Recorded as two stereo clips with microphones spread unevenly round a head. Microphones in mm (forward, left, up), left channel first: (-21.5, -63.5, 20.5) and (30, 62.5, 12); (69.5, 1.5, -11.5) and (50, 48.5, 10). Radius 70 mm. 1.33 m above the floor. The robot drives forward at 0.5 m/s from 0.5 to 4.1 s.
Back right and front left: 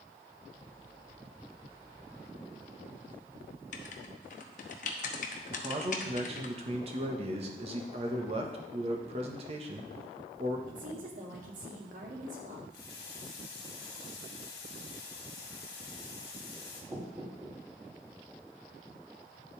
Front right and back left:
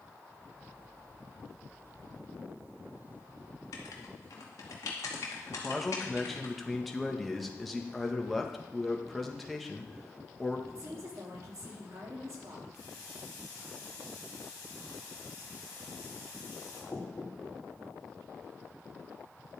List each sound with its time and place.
3.7 s writing: 115° right, 0.9 m; by 6.5 s 125° right, 1.0 m
5.5 s a man speaking: 20° left, 1.5 m
10.7 s a woman speaking: 105° left, 2.5 m
12.7 s a running tap: 125° right, 1.7 m
16.9 s knocking: straight ahead, 2 m